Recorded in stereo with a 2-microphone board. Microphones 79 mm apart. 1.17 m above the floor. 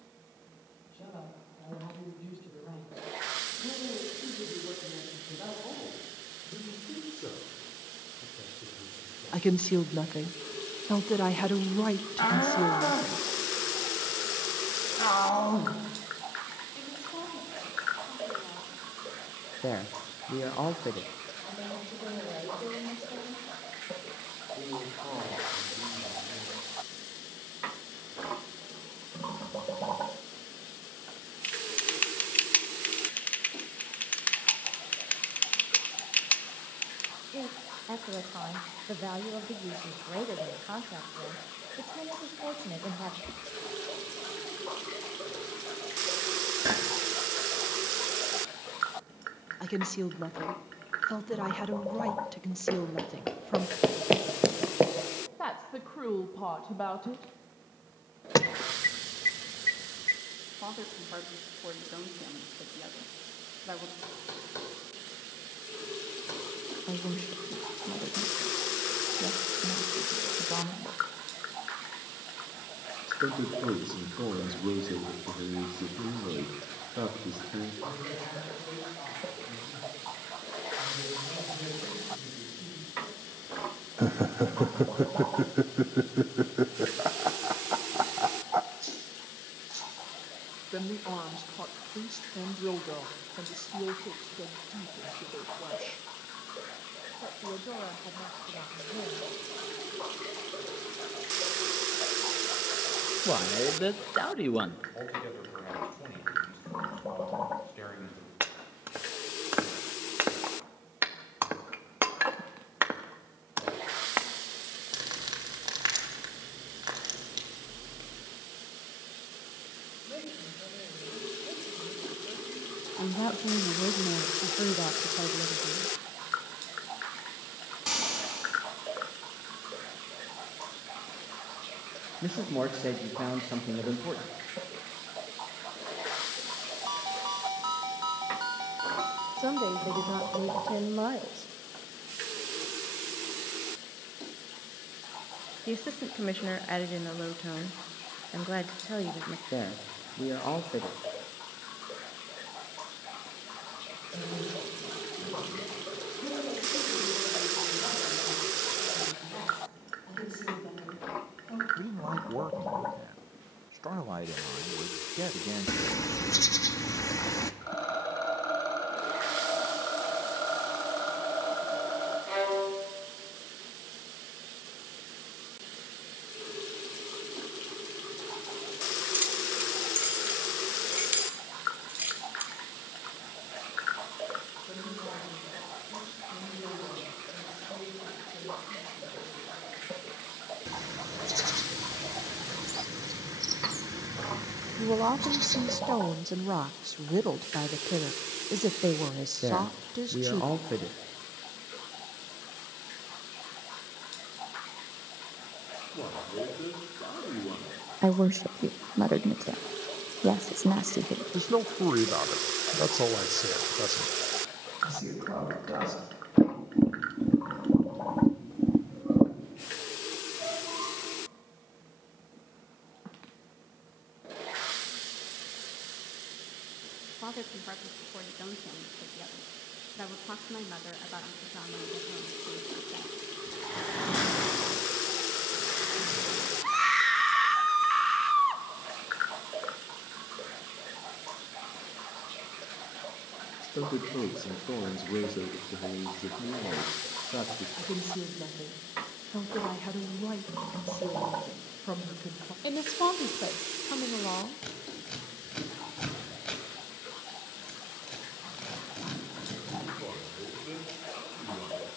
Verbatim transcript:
Shut up. I'll have you reduced to the rank. No, no, you should be working at it without hope. Do you think so? I concealed nothing. Felt that I had a right to conceal ah. nothing. Oh. There. We are all fitted. If, after a time, the value of the use is greater than the contract rent, the tenant is fortunate in having... I concealed nothing. Felt that I had a right to conceal nothing from... That's the cruel part about it. Father can hardly support his own family, said the other. But I will... I worship you, Mother Nature. Yes, masterful, abominable. Stunted oaks and thorns rose up in a supreme light, topped this tank. With your hands close off, and there's no greater secret to discover. Then the arms caught priest and drill girl, and the steel hooks dug deep into their flesh. But Theodora had not forgotten him. Why, the dowdy one. Altogether, perhaps twenty at least, mused Father, staring into the... Make them come in, woman. Hasten, Mister Percy. And without hearing a word more, she hurried off to tell the other boys. Missus Mork said you found something of importance. Some days they did not make ten miles. The assistant commissioner added in a low tone, I'm glad to tell you that Mc... There, we are all fitted. I worship you, Mother Nature. No, no, you should be working without hope. Yes, I concealed nothing. We didn't like working with him. Starlight and I were dead against it. Then the arms caught priest and drill girl, and the steel hooks dug deep into their flesh. You will often see stones and rocks riddled by the piter, as if they were as there. soft as cheese. We are all fitted. Why, the dowdy one. I worship you, muttered Matteo. Yes, it's nasty here. There's no hurry about it. That's all I say at present. I see a cloud of dust. Father can hardly support his own family, said the other. But I will talk to my mother about Uncle John when I get home and see what she says. Stunted oaks and thorns rose out of the haze of moonlight, topped this... I concealed nothing. Felt that I had a right to conceal nothing from her confi... In a swampy place. Coming along? Why, the dowdy one.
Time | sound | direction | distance
0.9 | a man speaking | 30° left (ahead or behind) | 9 m
3.6 | a woman speaking | 5° right (ahead or behind) | 7.5 m
5.6 | a man speaking | 15° left (ahead or behind) | 3.5 m
9.3 | a woman speaking | 15° left (ahead or behind) | 0.7 m
12.2 | a shout | 65° left (ahead or behind) | 2 m
16.8 | a woman speaking | 30° left (ahead or behind) | 3.5 m
19.6 | a man speaking | 45° left (ahead or behind) | 0.9 m
21.4 | a woman speaking | centre (ahead or behind) | 6 m
24.6 | a man speaking | 30° right (ahead or behind) | 3 m
31.4 | typing on a keyboard | 20° left (ahead or behind) | 0.5 m
37.3 | a woman speaking | 30° right (ahead or behind) | 1.5 m
43.2 | knocking | 55° right (ahead or behind) | 1.5 m
49.6 | a woman speaking | 5° left (ahead or behind) | 0.9 m
52.7 | running footsteps | 20° left (ahead or behind) | 1.7 m
55.4 | a woman speaking | 15° left (ahead or behind) | 1.1 m
58.4 | an alarm | 50° left (ahead or behind) | 0.7 m
60.6 | a woman speaking | 40° right (ahead or behind) | 2 m
64.0 | knocking | 35° left (ahead or behind) | 4.5 m
66.9 | a woman speaking | 15° left (ahead or behind) | 1.4 m
73.1 | a man speaking | 75° right (ahead or behind) | 2 m
77.8 | a man speaking | 85° left | 10 m
84.0 | laughter | 35° right (ahead or behind) | 0.5 m
88.7 | a dropped coin | 40° right (ahead or behind) | 5.5 m
90.7 | a woman speaking | 10° left (ahead or behind) | 1.4 m
97.2 | a woman speaking | 60° left (ahead or behind) | 1.4 m
103.2 | a man speaking | 15° left (ahead or behind) | 1.0 m
105.0 | a man speaking | 25° left (ahead or behind) | 5 m
108.4 | chopping | 30° right (ahead or behind) | 1.3 m
114.9 | crumpling | 60° right (ahead or behind) | 3 m
120.0 | a woman speaking | 10° right (ahead or behind) | 4 m
123.0 | a woman speaking | 75° left (ahead or behind) | 0.8 m
127.9 | frying | 5° right (ahead or behind) | 4 m
132.2 | a man speaking | 15° right (ahead or behind) | 1.6 m
136.9 | a ringtone | 60° right (ahead or behind) | 0.6 m
139.4 | a woman speaking | 55° right (ahead or behind) | 1.1 m
145.7 | a woman speaking | 15° left (ahead or behind) | 1.0 m
149.5 | a man speaking | 50° left (ahead or behind) | 1.2 m
154.1 | a woman speaking | 80° left | 5.5 m
156.2 | a woman speaking | 30° left (ahead or behind) | 9 m
160.1 | a woman speaking | 85° left | 8 m
161.8 | a man speaking | 50° right (ahead or behind) | 0.7 m
165.7 | a bird | 45° left (ahead or behind) | 1.0 m
167.6 | a rattle | 50° left (ahead or behind) | 7 m
172.3 | a violin | 10° left (ahead or behind) | 7.5 m
179.1 | keys jangling | 25° right (ahead or behind) | 2 m
184.7 | a woman speaking | 40° left (ahead or behind) | 6 m
190.7 | a bird | 50° right (ahead or behind) | 1.2 m
194.8 | a woman speaking | 55° right (ahead or behind) | 0.6 m
199.4 | a man speaking | 30° right (ahead or behind) | 0.9 m
205.9 | a man speaking | 70° left (ahead or behind) | 2 m
208.0 | a woman speaking | 40° right (ahead or behind) | 0.6 m
211.3 | a man speaking | 50° right (ahead or behind) | 0.8 m
214.8 | a man speaking | 45° right (ahead or behind) | 6 m
216.4 | tapping | 20° right (ahead or behind) | 0.6 m
220.4 | a squeak | 55° right (ahead or behind) | 2.5 m
227.2 | a woman speaking | 5° left (ahead or behind) | 1.4 m
233.5 | tearing paper | 20° left (ahead or behind) | 7 m
236.6 | a scream | 5° left (ahead or behind) | 1.6 m
243.6 | a man speaking | 65° left (ahead or behind) | 1.4 m
247.8 | a woman speaking | 25° left (ahead or behind) | 1.9 m
252.6 | a woman speaking | 70° left (ahead or behind) | 0.9 m
254.6 | scissors | 10° left (ahead or behind) | 4 m
260.0 | a man speaking | 10° right (ahead or behind) | 5 m